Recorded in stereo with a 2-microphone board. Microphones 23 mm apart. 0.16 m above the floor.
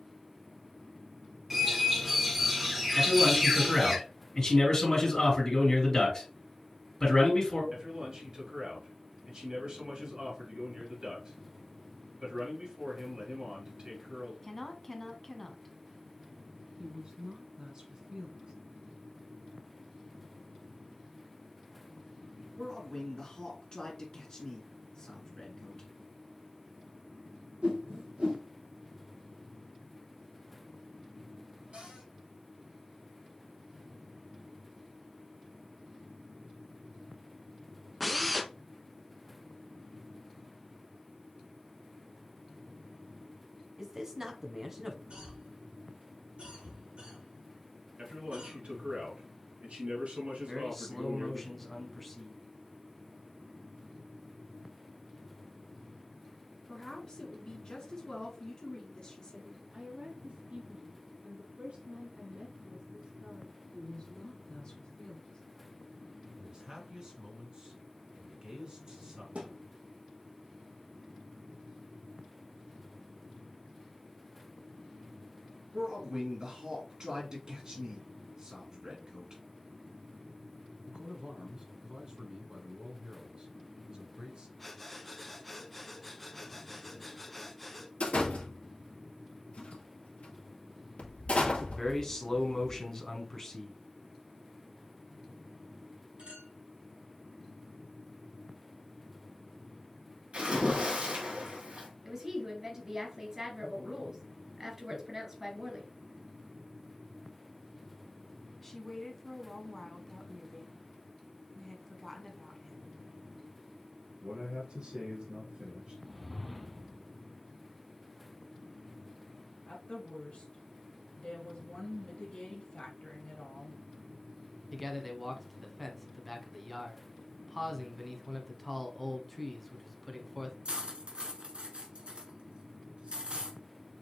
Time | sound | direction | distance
1.5 | a bird | 15° right (ahead or behind) | 1.5 m
3.0 | a man speaking | 35° left (ahead or behind) | 3 m
7.7 | a man speaking | 40° right (ahead or behind) | 3 m
14.4 | a woman speaking | 20° left (ahead or behind) | 1.0 m
16.8 | a woman speaking | 35° right (ahead or behind) | 1.3 m
22.6 | a man speaking | 40° left (ahead or behind) | 2 m
27.6 | a whoosh | 65° right (ahead or behind) | 3 m
31.7 | a cupboard door | 65° right (ahead or behind) | 3 m
38.0 | a drill | 5° left (ahead or behind) | 0.7 m
43.8 | a man speaking | 25° right (ahead or behind) | 1.1 m
45.1 | a cough | 65° right (ahead or behind) | 2.5 m
48.0 | a man speaking | 65° right (ahead or behind) | 2.5 m
50.5 | a man speaking | 15° left (ahead or behind) | 1.1 m
56.7 | a woman speaking | 40° left (ahead or behind) | 1.8 m
59.7 | a woman speaking | 65° right (ahead or behind) | 3.5 m
63.7 | a woman speaking | 45° left (ahead or behind) | 1.6 m
66.4 | a man speaking | 40° right (ahead or behind) | 2.0 m
69.3 | a thud | 75° right (ahead or behind) | 2.5 m
75.7 | a man speaking | 35° right (ahead or behind) | 3 m
80.9 | a man speaking | 40° right (ahead or behind) | 1.4 m
84.6 | breathing | 15° left (ahead or behind) | 0.8 m
88.0 | a door slam | 70° left (ahead or behind) | 2 m
91.8 | a man speaking | 30° left (ahead or behind) | 1.2 m
96.2 | a clink | 75° right (ahead or behind) | 3 m
100.3 | a splash | 70° right (ahead or behind) | 3.5 m
102.0 | a woman speaking | 20° right (ahead or behind) | 2.0 m
108.6 | a woman speaking | 20° left (ahead or behind) | 1.2 m
114.2 | a man speaking | 55° right (ahead or behind) | 2 m
116.0 | a whoosh | centre (ahead or behind) | 0.7 m
119.7 | a woman speaking | 60° left (ahead or behind) | 2.5 m
124.7 | a man speaking | 5° left (ahead or behind) | 1.0 m
130.7 | cutlery clinking | 55° right (ahead or behind) | 1.0 m